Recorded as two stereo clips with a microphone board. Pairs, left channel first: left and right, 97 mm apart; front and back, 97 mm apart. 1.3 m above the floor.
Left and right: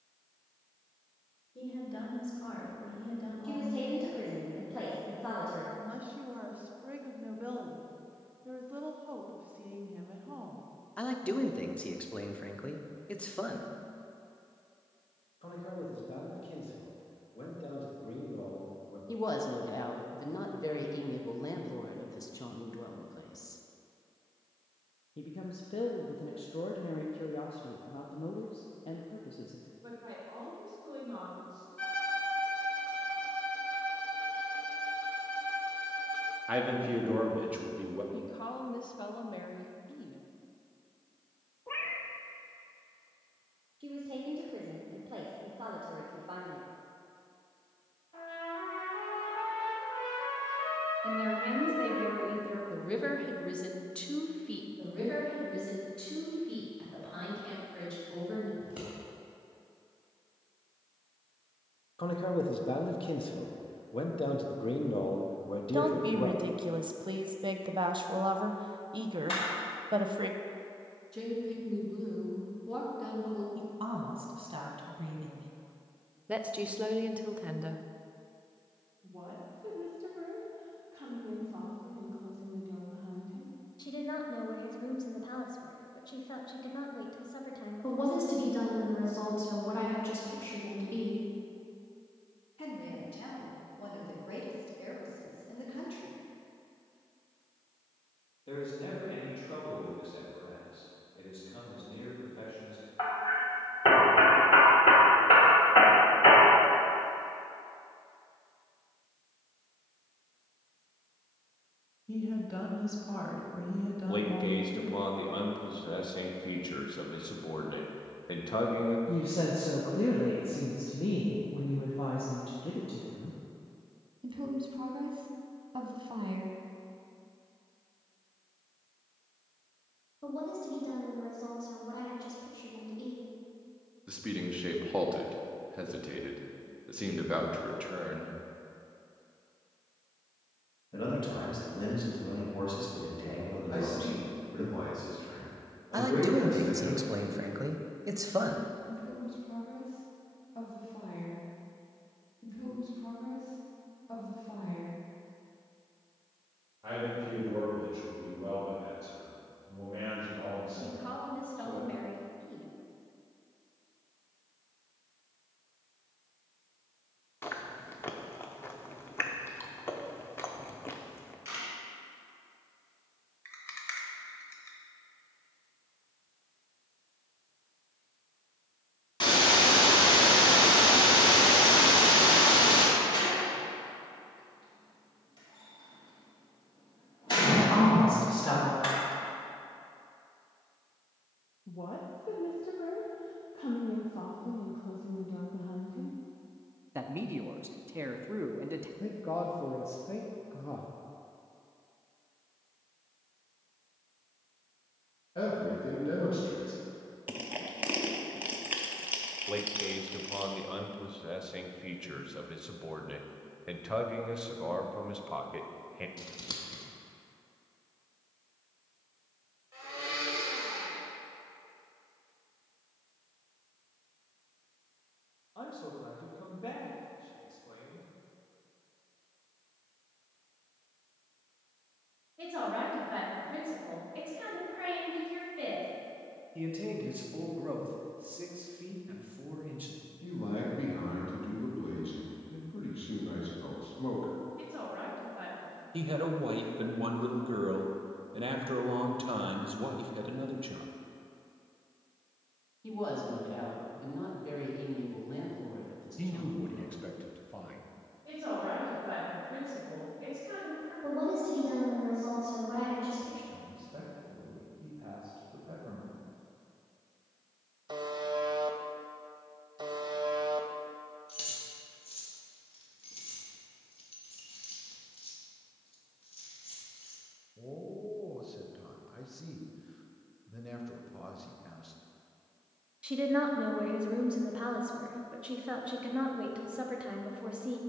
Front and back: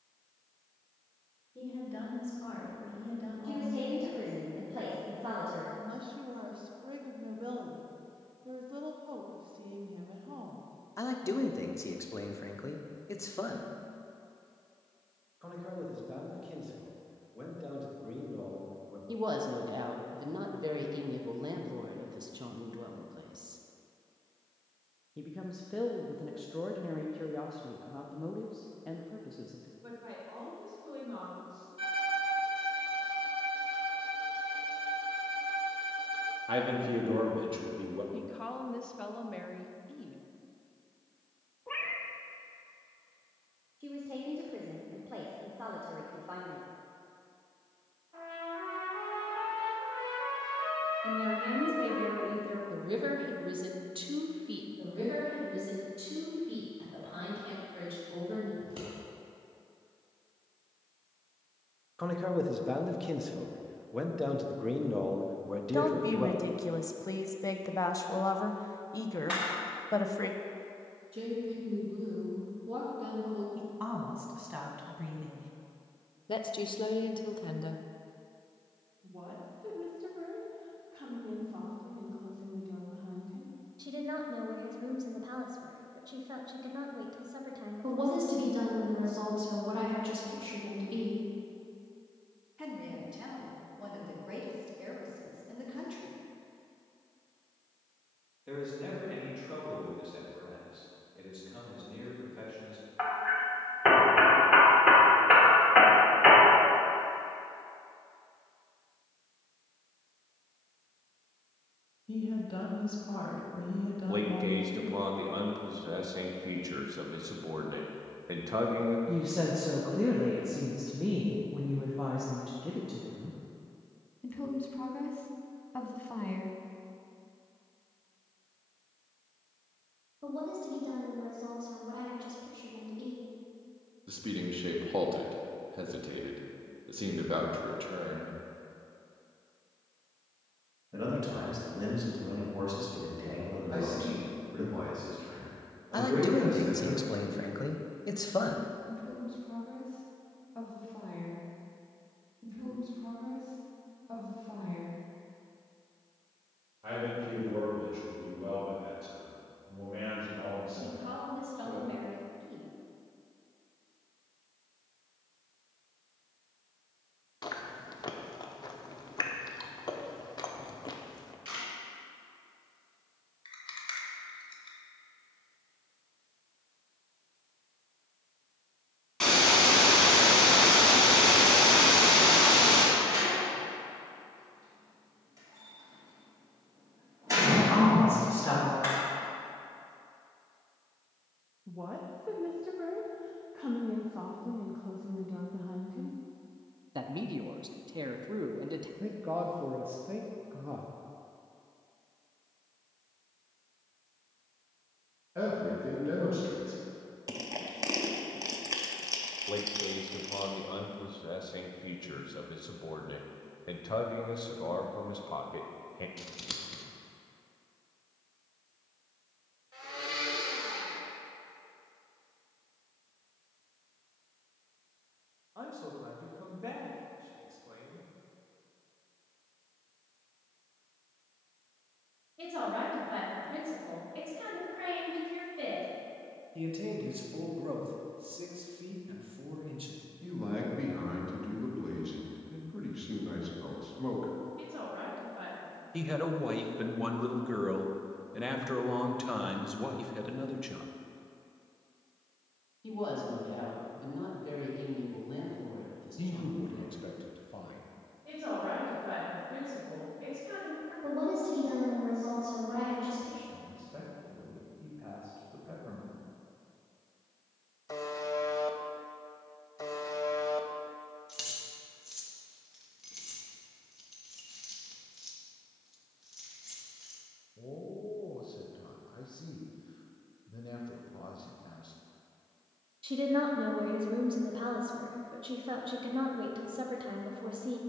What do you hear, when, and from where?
1.6 s a woman speaking: 65° left, 2.5 m
3.4 s a woman speaking: 175° left, 1.4 m
5.7 s a woman speaking: 160° right, 0.8 m
11.0 s a man speaking: 25° left, 0.6 m
15.4 s a man speaking: 95° left, 1.5 m
19.1 s a woman speaking: 140° left, 0.8 m
25.2 s a woman speaking: 85° left, 0.5 m
29.8 s a woman speaking: 135° right, 1.6 m
31.8 s a violin: 165° left, 1.0 m
36.5 s a man speaking: 165° right, 0.9 m
38.1 s a woman speaking: 80° left, 0.7 m
41.7 s a cat meowing: 55° left, 0.5 m
43.8 s a woman speaking: 115° right, 0.7 m
48.1 s a trumpet: 130° left, 2.5 m
51.0 s a woman speaking: 165° right, 1.5 m
52.7 s a woman speaking: 165° left, 0.8 m
54.8 s a woman speaking: 170° left, 3 m
58.6 s scissors: 165° right, 2.5 m
62.0 s a man speaking: 90° left, 0.7 m
65.7 s a woman speaking: 55° right, 0.5 m
69.3 s a camera shutter: 100° left, 2.5 m
71.1 s a woman speaking: 175° left, 1.8 m
73.5 s a woman speaking: 110° right, 1.3 m
76.3 s a woman speaking: 15° right, 0.5 m
79.0 s a woman speaking: 150° right, 1.5 m
83.8 s a woman speaking: 130° left, 0.8 m
87.8 s a woman speaking: 155° left, 1.9 m
92.6 s a woman speaking: 100° left, 2 m
98.5 s a man speaking: 100° left, 2 m
103.0 s hammering: 100° left, 1.6 m
112.1 s a woman speaking: 35° left, 1.5 m
114.1 s a man speaking: 130° left, 0.8 m
119.1 s a woman speaking: 95° left, 0.9 m
124.2 s a woman speaking: 75° right, 0.8 m
130.2 s a woman speaking: 135° left, 1.9 m
134.1 s a man speaking: 165° right, 0.9 m
140.9 s a man speaking: 130° left, 1.8 m
143.7 s a man speaking: 135° left, 2.5 m
145.9 s a man speaking: 40° right, 0.6 m
148.9 s a woman speaking: 75° left, 2.0 m
152.4 s a woman speaking: 135° left, 2.5 m
156.8 s a man speaking: 145° right, 3 m
160.8 s a woman speaking: 165° left, 1.3 m
167.4 s chewing: 30° left, 0.6 m
171.4 s a camera shutter: 150° right, 2 m
173.4 s a rattle: 25° left, 1.0 m
179.2 s a hiss: 80° left, 2.0 m
183.0 s a door slam: 125° left, 2 m
187.4 s a woman speaking: 65° left, 2.5 m
188.8 s a camera shutter: 65° left, 1.9 m
191.7 s a woman speaking: 100° left, 0.7 m
196.9 s a man speaking: 150° right, 0.5 m
199.0 s a man speaking: 125° left, 0.5 m
205.3 s a man speaking: 115° left, 1.5 m
207.3 s crushing: 150° right, 0.6 m
209.5 s a man speaking: 10° right, 0.7 m
216.2 s scissors: 85° left, 0.8 m
219.7 s a blender: 145° right, 2 m
225.6 s a man speaking: 120° left, 1.4 m
232.4 s a woman speaking: 165° right, 2.5 m
236.6 s a man speaking: 160° right, 1.2 m
240.2 s a man speaking: 90° left, 1.4 m
244.6 s a woman speaking: 160° right, 1.8 m
245.9 s a man speaking: 95° right, 0.7 m
252.8 s a woman speaking: 40° left, 2.0 m
256.2 s a man speaking: 15° left, 0.9 m
258.2 s a woman speaking: 140° right, 2.5 m
261.0 s a woman speaking: 145° right, 2.5 m
263.5 s a man speaking: 120° right, 1.1 m
267.9 s a buzzer: 55° right, 0.5 m
271.3 s keys jangling: 90° left, 1.3 m
277.6 s a man speaking: straight ahead, 0.7 m
283.0 s a woman speaking: 165° right, 0.9 m